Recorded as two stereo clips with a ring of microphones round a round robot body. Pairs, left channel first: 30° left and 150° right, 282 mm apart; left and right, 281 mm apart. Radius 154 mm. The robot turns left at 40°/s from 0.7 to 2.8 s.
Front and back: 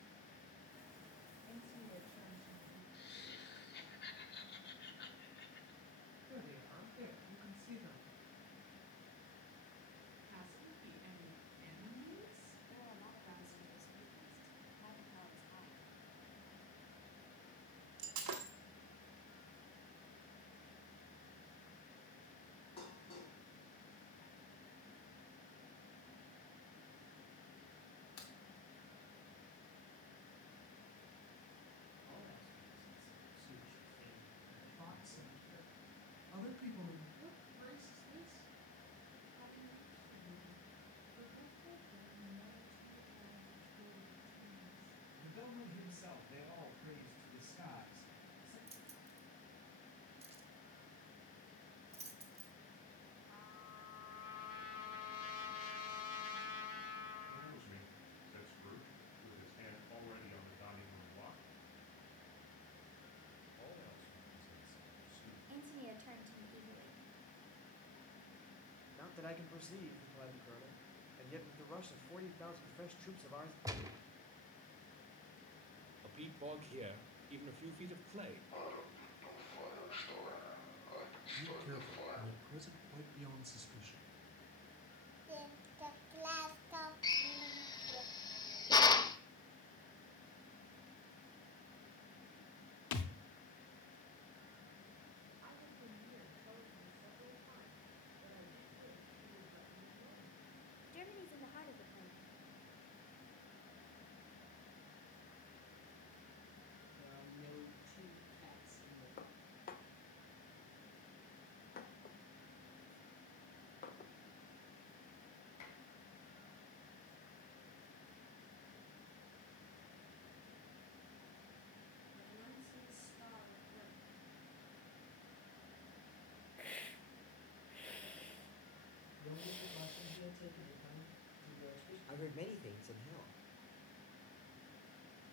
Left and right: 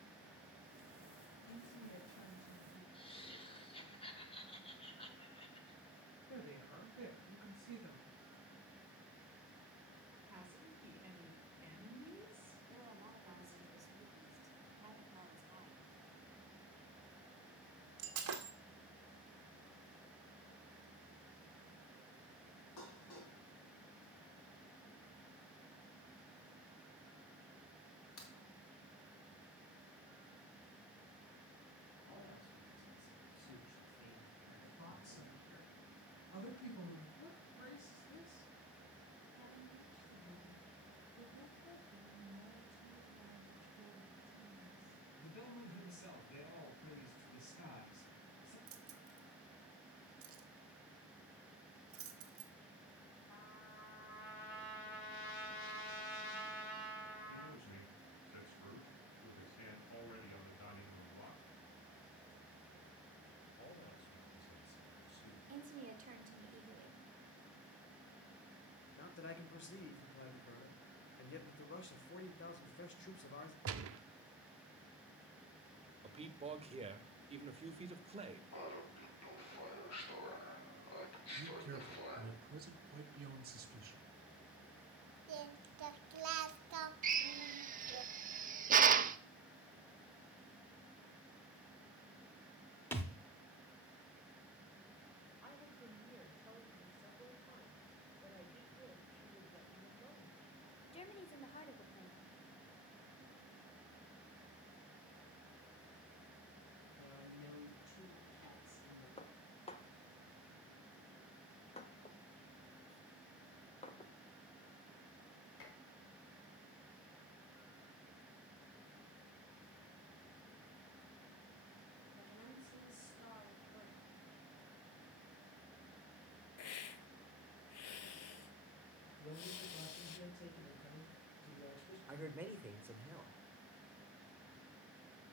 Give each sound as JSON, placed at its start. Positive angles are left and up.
{"t": 1.5, "sound": "a woman speaking", "azimuth_deg": 120, "distance_m": 2.5}
{"t": 2.9, "sound": "laughter", "azimuth_deg": 30, "distance_m": 1.4}
{"t": 6.3, "sound": "a woman speaking", "azimuth_deg": 130, "distance_m": 4.0}
{"t": 10.3, "sound": "a woman speaking", "azimuth_deg": -170, "distance_m": 1.6}
{"t": 12.7, "sound": "a woman speaking", "azimuth_deg": -20, "distance_m": 1.4}
{"t": 18.0, "sound": "breaking glass", "azimuth_deg": -125, "distance_m": 1.4}
{"t": 22.8, "sound": "dishes clattering", "azimuth_deg": 100, "distance_m": 3.0}
{"t": 28.2, "sound": "a crack", "azimuth_deg": 55, "distance_m": 3.0}
{"t": 32.1, "sound": "a man speaking", "azimuth_deg": 120, "distance_m": 5.5}
{"t": 34.6, "sound": "a woman speaking", "azimuth_deg": 120, "distance_m": 3.5}
{"t": 37.2, "sound": "a woman speaking", "azimuth_deg": 140, "distance_m": 5.0}
{"t": 39.4, "sound": "a woman speaking", "azimuth_deg": 125, "distance_m": 5.0}
{"t": 45.2, "sound": "a man speaking", "azimuth_deg": 115, "distance_m": 6.0}
{"t": 48.7, "sound": "keys jangling", "azimuth_deg": -90, "distance_m": 1.2}
{"t": 53.3, "sound": "a trumpet", "azimuth_deg": 70, "distance_m": 3.5}
{"t": 57.3, "sound": "a man speaking", "azimuth_deg": 95, "distance_m": 2.5}
{"t": 63.6, "sound": "a man speaking", "azimuth_deg": 70, "distance_m": 1.8}
{"t": 65.5, "sound": "a woman speaking", "azimuth_deg": -115, "distance_m": 1.5}
{"t": 69.0, "sound": "a man speaking", "azimuth_deg": 115, "distance_m": 1.4}
{"t": 73.7, "sound": "a gunshot", "azimuth_deg": -75, "distance_m": 0.7}
{"t": 76.0, "sound": "a man speaking", "azimuth_deg": -120, "distance_m": 0.9}
{"t": 78.5, "sound": "laughter", "azimuth_deg": 95, "distance_m": 3.0}
{"t": 81.3, "sound": "a woman speaking", "azimuth_deg": -100, "distance_m": 1.1}
{"t": 85.3, "sound": "singing", "azimuth_deg": -65, "distance_m": 0.7}
{"t": 87.0, "sound": "a drill", "azimuth_deg": -40, "distance_m": 0.6}
{"t": 92.9, "sound": "a thud", "azimuth_deg": 10, "distance_m": 0.9}
{"t": 95.4, "sound": "a woman speaking", "azimuth_deg": 180, "distance_m": 1.6}
{"t": 100.9, "sound": "a woman speaking", "azimuth_deg": 45, "distance_m": 1.0}
{"t": 107.0, "sound": "a woman speaking", "azimuth_deg": 110, "distance_m": 4.5}
{"t": 109.2, "sound": "dishes clattering", "azimuth_deg": 45, "distance_m": 0.8}
{"t": 115.6, "sound": "dishes clattering", "azimuth_deg": 50, "distance_m": 2.0}
{"t": 122.2, "sound": "a woman speaking", "azimuth_deg": 105, "distance_m": 6.0}
{"t": 126.6, "sound": "a hiss", "azimuth_deg": 115, "distance_m": 0.6}
{"t": 129.2, "sound": "a man speaking", "azimuth_deg": 45, "distance_m": 2.5}
{"t": 132.1, "sound": "a man speaking", "azimuth_deg": -15, "distance_m": 1.2}